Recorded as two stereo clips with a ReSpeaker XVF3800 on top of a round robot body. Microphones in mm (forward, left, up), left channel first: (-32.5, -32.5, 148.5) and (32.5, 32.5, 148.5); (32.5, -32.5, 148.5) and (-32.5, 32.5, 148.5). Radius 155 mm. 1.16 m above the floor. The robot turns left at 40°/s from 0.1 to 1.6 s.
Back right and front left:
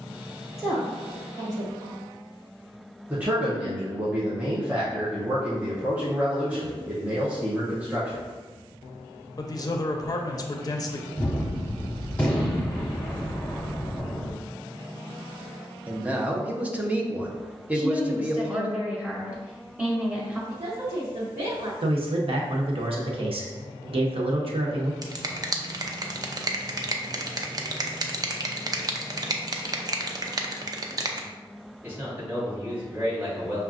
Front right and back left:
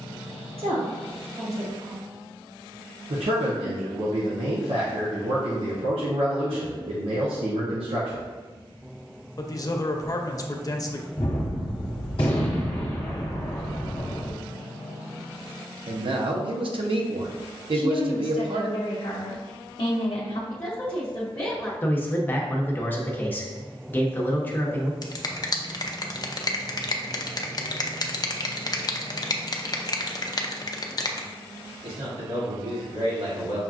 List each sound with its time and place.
0.6 s a woman speaking: 130° left, 1.5 m; by 2.0 s 90° left, 1.5 m
3.1 s a man speaking: 120° left, 0.6 m
9.4 s a man speaking: 90° right, 0.5 m
11.2 s a gunshot: 60° right, 1.0 m
15.9 s a man speaking: 120° left, 0.8 m
17.7 s a woman speaking: 30° right, 0.7 m
20.5 s a woman speaking: 25° left, 0.8 m
21.8 s a man speaking: 25° left, 0.8 m
25.0 s a finger snap: straight ahead, 0.5 m
31.8 s a man speaking: 115° left, 1.7 m